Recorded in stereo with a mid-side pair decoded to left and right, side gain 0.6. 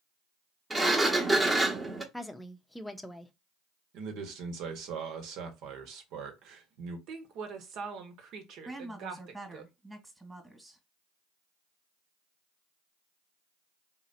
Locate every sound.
0.7 s a sliding door: 15° right, 1.2 m
2.1 s a woman speaking: 5° left, 0.8 m
3.9 s a man speaking: 65° right, 1.5 m
7.1 s a woman speaking: 65° right, 1.4 m
8.7 s a woman speaking: 10° right, 1.7 m